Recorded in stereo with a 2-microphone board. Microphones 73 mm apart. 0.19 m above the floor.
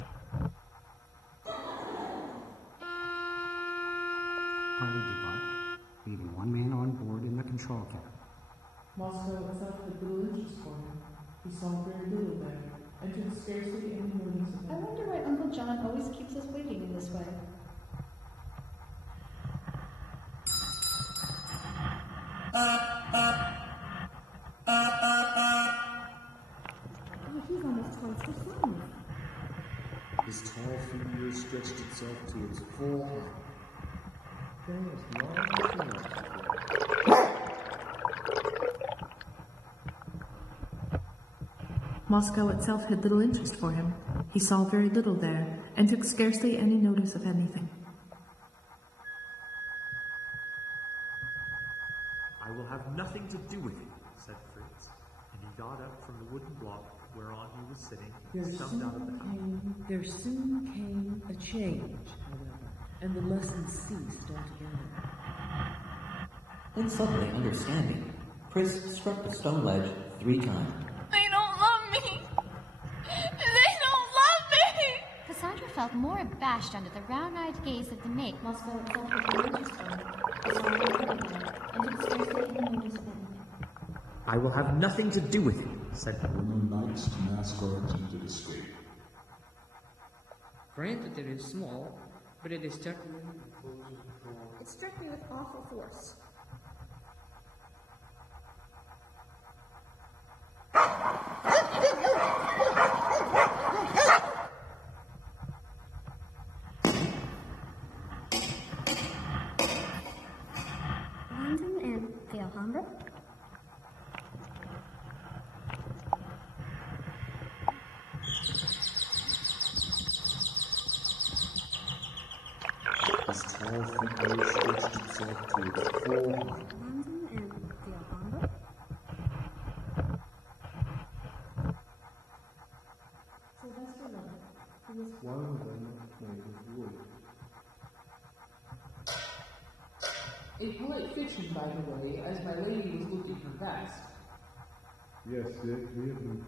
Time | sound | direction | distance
1.4 | laughter | 40° right (ahead or behind) | 6.5 m
2.8 | a violin | 20° left (ahead or behind) | 0.6 m
4.8 | a man speaking | 40° left (ahead or behind) | 1.8 m
9.0 | a woman speaking | 35° right (ahead or behind) | 7.5 m
14.7 | a woman speaking | 10° right (ahead or behind) | 6.5 m
20.5 | a doorbell | 35° left (ahead or behind) | 6 m
22.5 | a car horn | 40° right (ahead or behind) | 3 m
27.3 | a woman speaking | 60° left (ahead or behind) | 2.5 m
30.3 | a man speaking | 60° left (ahead or behind) | 4 m
34.7 | a man speaking | 60° right (ahead or behind) | 3.5 m
37.1 | a dog barking | 30° right (ahead or behind) | 1.8 m
42.1 | a woman speaking | 35° left (ahead or behind) | 2 m
49.0 | a flute | 30° right (ahead or behind) | 5 m
52.4 | a man speaking | 35° left (ahead or behind) | 2.5 m
58.3 | a woman speaking | 50° right (ahead or behind) | 4 m
59.9 | a woman speaking | 20° right (ahead or behind) | 3.5 m
66.8 | a man speaking | 30° right (ahead or behind) | 5 m
71.1 | crying | 20° right (ahead or behind) | 0.6 m
75.3 | a woman speaking | 5° right (ahead or behind) | 1.1 m
78.4 | a woman speaking | 10° left (ahead or behind) | 8 m
84.3 | a man speaking | 45° left (ahead or behind) | 2.5 m
86.3 | a man speaking | 75° right (ahead or behind) | 6.5 m
90.7 | a man speaking | 10° left (ahead or behind) | 3.5 m
93.0 | a drawer | 45° left (ahead or behind) | 7.5 m
94.6 | a woman speaking | 45° left (ahead or behind) | 2.5 m
100.8 | a dog barking | 15° right (ahead or behind) | 0.5 m
106.8 | chopping | 50° left (ahead or behind) | 9 m
111.3 | a woman speaking | 25° left (ahead or behind) | 1.7 m
118.2 | a doorbell | 25° left (ahead or behind) | 1.6 m
123.3 | a man speaking | 50° left (ahead or behind) | 4 m
126.7 | a woman speaking | 30° right (ahead or behind) | 1.3 m
133.6 | a woman speaking | 30° left (ahead or behind) | 6 m
135.2 | a man speaking | 45° right (ahead or behind) | 5 m
139.1 | ticking | 55° left (ahead or behind) | 8 m
140.6 | a woman speaking | 45° left (ahead or behind) | 6 m
145.2 | a man speaking | 30° left (ahead or behind) | 3.5 m